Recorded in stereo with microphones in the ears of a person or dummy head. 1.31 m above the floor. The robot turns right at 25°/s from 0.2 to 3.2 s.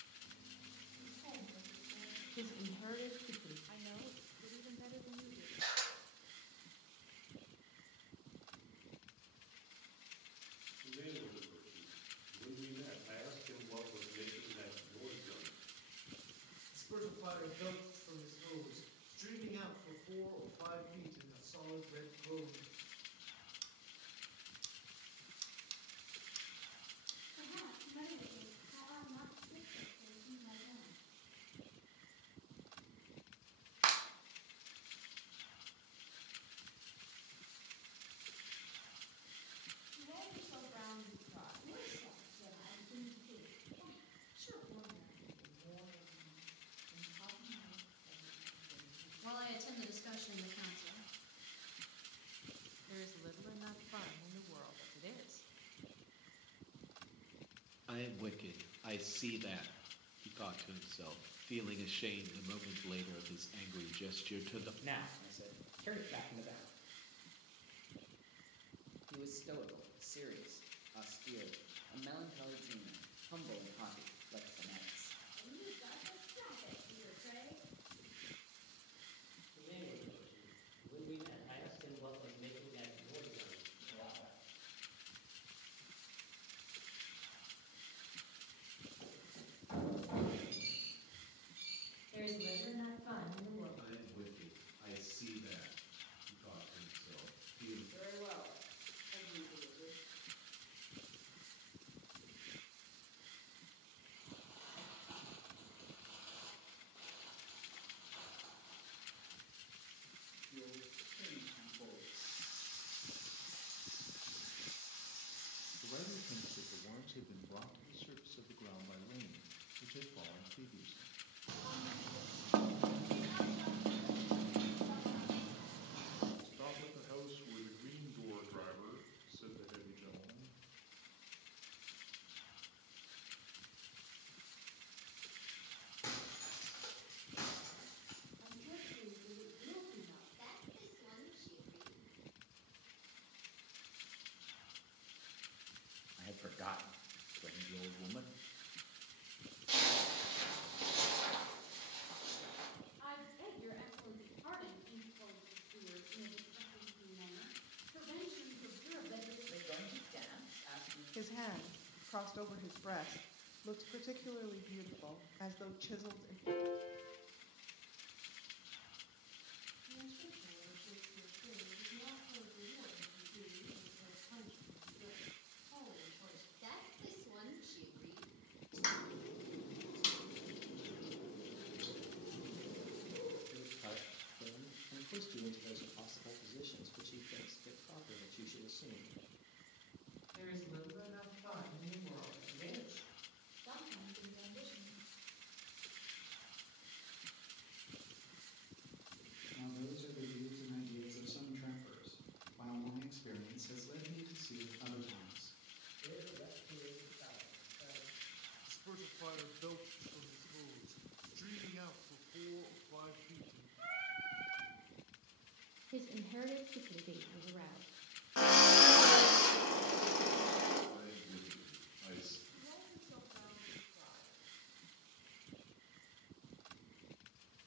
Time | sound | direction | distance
1.0 | a woman speaking | 35° right | 3 m
2.4 | a woman speaking | 40° left (ahead or behind) | 0.6 m
3.7 | a woman speaking | 60° right (ahead or behind) | 0.6 m
5.6 | a camera shutter | 30° right (ahead or behind) | 2.5 m
10.8 | a man speaking | 5° right (ahead or behind) | 2.5 m
16.7 | a man speaking | 65° right (ahead or behind) | 1.8 m
23.6 | scissors | 30° right (ahead or behind) | 0.7 m
27.4 | a woman speaking | 60° left (ahead or behind) | 2.5 m
33.8 | a clap | 45° right (ahead or behind) | 0.5 m
39.9 | a woman speaking | 5° right (ahead or behind) | 4 m
41.6 | a woman speaking | 45° right (ahead or behind) | 3.5 m
44.7 | a woman speaking | 5° right (ahead or behind) | 2.5 m
49.2 | a woman speaking | 75° left (ahead or behind) | 1.3 m
52.9 | a woman speaking | 65° right (ahead or behind) | 0.6 m
57.9 | a man speaking | 5° right (ahead or behind) | 0.5 m
64.8 | a man speaking | 30° right (ahead or behind) | 0.9 m
69.1 | a man speaking | 45° right (ahead or behind) | 0.9 m
75.3 | a woman speaking | 40° left (ahead or behind) | 3.5 m
79.5 | a man speaking | 35° left (ahead or behind) | 2 m
83.8 | a man speaking | 30° left (ahead or behind) | 1.7 m
89.0 | a thud | 30° left (ahead or behind) | 4 m
90.5 | a dropped coin | 10° right (ahead or behind) | 2.0 m
92.1 | a woman speaking | 55° left (ahead or behind) | 3 m
93.8 | a man speaking | 55° left (ahead or behind) | 3.5 m
97.9 | a woman speaking | 5° left (ahead or behind) | 2.5 m
104.2 | crumpling | 15° right (ahead or behind) | 2.5 m
110.3 | a man speaking | 10° left (ahead or behind) | 2 m
112.1 | frying | 65° left (ahead or behind) | 1.7 m
115.8 | a man speaking | 45° left (ahead or behind) | 0.8 m
121.5 | knocking | 65° right (ahead or behind) | 0.6 m
126.4 | a man speaking | 75° right (ahead or behind) | 1.1 m
136.0 | breaking glass | 15° left (ahead or behind) | 1.6 m
138.4 | a woman speaking | 45° right (ahead or behind) | 2.5 m
140.4 | a woman speaking | centre (ahead or behind) | 3 m
146.2 | a man speaking | centre (ahead or behind) | 0.6 m
149.7 | a zipper | 30° right (ahead or behind) | 2.5 m
153.0 | a woman speaking | 35° left (ahead or behind) | 4 m
159.5 | a woman speaking | 10° left (ahead or behind) | 2.0 m
161.2 | a woman speaking | 20° left (ahead or behind) | 0.6 m
166.5 | a piano | 30° left (ahead or behind) | 1.0 m
169.9 | a woman speaking | 30° right (ahead or behind) | 2.0 m
176.6 | a woman speaking | 70° right (ahead or behind) | 1.2 m
178.7 | a pop | 45° left (ahead or behind) | 1.1 m
183.5 | a man speaking | 20° left (ahead or behind) | 0.8 m
190.3 | a woman speaking | 5° left (ahead or behind) | 4 m
193.7 | a woman speaking | 25° right (ahead or behind) | 1.9 m
199.5 | a man speaking | 30° left (ahead or behind) | 1.6 m
206.0 | a man speaking | 35° left (ahead or behind) | 4 m
208.7 | a man speaking | 70° right (ahead or behind) | 0.7 m
213.8 | singing | 40° right (ahead or behind) | 1.3 m
215.9 | a woman speaking | 40° right (ahead or behind) | 0.6 m
218.4 | a drill | 85° left | 1.4 m
220.9 | a man speaking | 25° left (ahead or behind) | 1.9 m
222.5 | a woman speaking | 75° right (ahead or behind) | 1.2 m